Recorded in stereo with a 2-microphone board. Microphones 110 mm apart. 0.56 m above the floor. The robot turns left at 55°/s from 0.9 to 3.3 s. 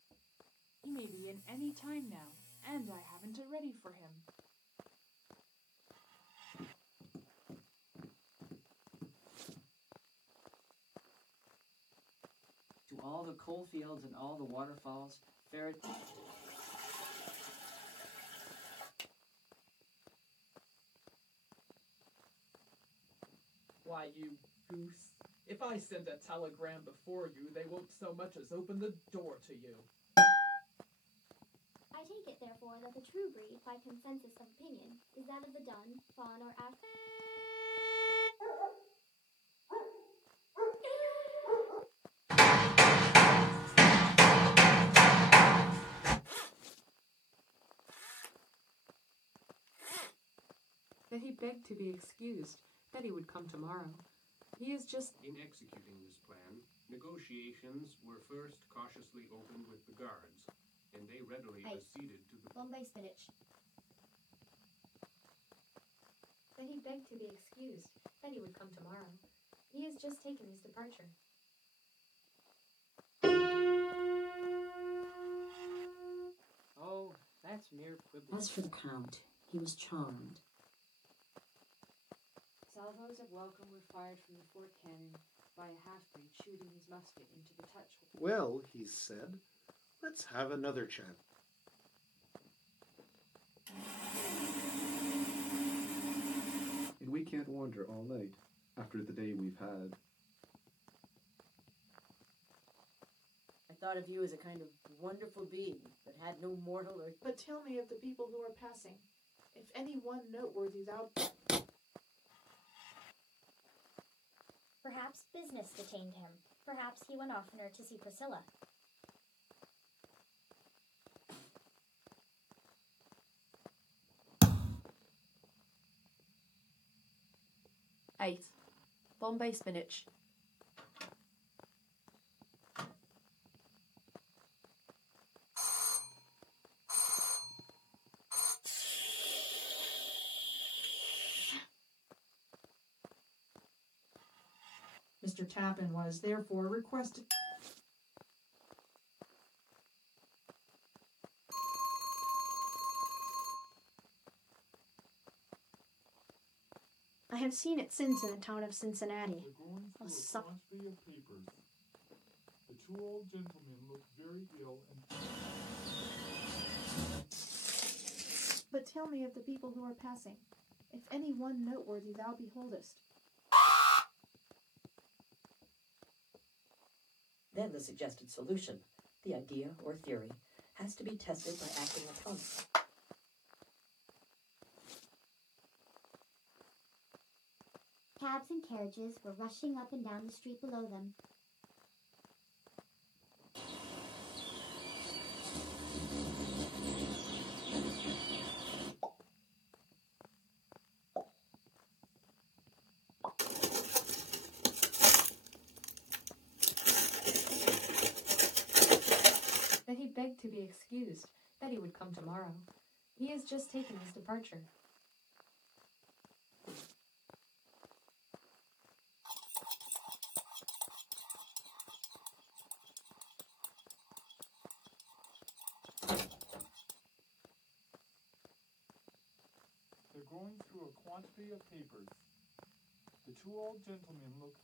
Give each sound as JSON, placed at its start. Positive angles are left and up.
{"t": 0.8, "sound": "a woman speaking", "azimuth_deg": 70, "distance_m": 0.8}
{"t": 6.5, "sound": "tapping", "side_deg": 5, "distance_m": 1.7}
{"t": 12.9, "sound": "a man speaking", "side_deg": 30, "distance_m": 3.5}
{"t": 15.8, "sound": "a toilet flushing", "side_deg": 55, "distance_m": 2.0}
{"t": 19.0, "sound": "a finger snap", "side_deg": 50, "distance_m": 0.9}
{"t": 23.9, "sound": "a woman speaking", "side_deg": -10, "distance_m": 3.0}
{"t": 30.2, "sound": "a guitar", "side_deg": 35, "distance_m": 1.2}
{"t": 31.9, "sound": "a woman speaking", "side_deg": 45, "distance_m": 1.6}
{"t": 36.8, "sound": "a violin", "side_deg": 40, "distance_m": 0.5}
{"t": 38.4, "sound": "a dog barking", "side_deg": 40, "distance_m": 1.3}
{"t": 40.8, "sound": "singing", "side_deg": 60, "distance_m": 1.6}
{"t": 42.3, "sound": "hammering", "side_deg": 5, "distance_m": 2.5}
{"t": 46.2, "sound": "keys jangling", "side_deg": 20, "distance_m": 0.6}
{"t": 51.1, "sound": "a woman speaking", "side_deg": -30, "distance_m": 1.1}
{"t": 55.2, "sound": "a man speaking", "side_deg": -5, "distance_m": 3.0}
{"t": 61.6, "sound": "a woman speaking", "side_deg": -15, "distance_m": 2.5}
{"t": 66.6, "sound": "a woman speaking", "side_deg": 30, "distance_m": 3.0}
{"t": 73.2, "sound": "a piano", "side_deg": 5, "distance_m": 1.6}
{"t": 76.8, "sound": "a man speaking", "side_deg": -25, "distance_m": 0.9}
{"t": 78.3, "sound": "a woman speaking", "side_deg": 40, "distance_m": 1.8}
{"t": 82.7, "sound": "a woman speaking", "side_deg": 15, "distance_m": 1.9}
{"t": 88.1, "sound": "a man speaking", "side_deg": 15, "distance_m": 0.7}
{"t": 93.7, "sound": "sawing", "side_deg": -15, "distance_m": 1.9}
{"t": 97.0, "sound": "a man speaking", "side_deg": 10, "distance_m": 1.0}
{"t": 103.7, "sound": "a woman speaking", "side_deg": -35, "distance_m": 1.0}
{"t": 107.2, "sound": "a woman speaking", "side_deg": 5, "distance_m": 1.7}
{"t": 111.2, "sound": "writing", "side_deg": -5, "distance_m": 0.6}
{"t": 114.8, "sound": "a woman speaking", "side_deg": 50, "distance_m": 1.5}
{"t": 121.3, "sound": "a snare drum", "side_deg": 20, "distance_m": 3.5}
{"t": 124.4, "sound": "a thud", "side_deg": -50, "distance_m": 0.9}
{"t": 128.2, "sound": "a woman speaking", "side_deg": 15, "distance_m": 0.7}
{"t": 130.8, "sound": "a microwave", "side_deg": 10, "distance_m": 1.3}
{"t": 135.6, "sound": "a doorbell", "side_deg": -20, "distance_m": 1.9}
{"t": 138.6, "sound": "a hiss", "side_deg": 45, "distance_m": 1.4}
{"t": 145.2, "sound": "a woman speaking", "side_deg": 40, "distance_m": 1.4}
{"t": 147.3, "sound": "a clink", "side_deg": 60, "distance_m": 0.8}
{"t": 151.5, "sound": "a phone ringing", "side_deg": 0, "distance_m": 3.5}
{"t": 157.3, "sound": "a woman speaking", "side_deg": -5, "distance_m": 0.9}
{"t": 159.4, "sound": "a man speaking", "side_deg": 50, "distance_m": 2.0}
{"t": 165.1, "sound": "a bird", "side_deg": 35, "distance_m": 3.0}
{"t": 167.3, "sound": "footsteps", "side_deg": 25, "distance_m": 1.3}
{"t": 168.7, "sound": "a woman speaking", "side_deg": -25, "distance_m": 0.7}
{"t": 173.5, "sound": "an alarm", "side_deg": 55, "distance_m": 1.4}
{"t": 177.5, "sound": "a man speaking", "side_deg": 20, "distance_m": 3.5}
{"t": 181.4, "sound": "footsteps", "side_deg": 10, "distance_m": 1.4}
{"t": 182.7, "sound": "a clap", "side_deg": 30, "distance_m": 0.9}
{"t": 188.2, "sound": "a woman speaking", "side_deg": 40, "distance_m": 0.9}
{"t": 193.6, "sound": "a bird", "side_deg": -45, "distance_m": 0.9}
{"t": 199.0, "sound": "a pop", "side_deg": 0, "distance_m": 1.0}
{"t": 203.4, "sound": "crumpling", "side_deg": -75, "distance_m": 0.6}
{"t": 209.9, "sound": "a woman speaking", "side_deg": 20, "distance_m": 3.0}
{"t": 216.7, "sound": "a snare drum", "side_deg": 30, "distance_m": 2.0}
{"t": 219.2, "sound": "cutlery clinking", "side_deg": -40, "distance_m": 0.5}
{"t": 226.0, "sound": "tearing paper", "side_deg": 40, "distance_m": 2.5}
{"t": 230.1, "sound": "a man speaking", "side_deg": 5, "distance_m": 3.5}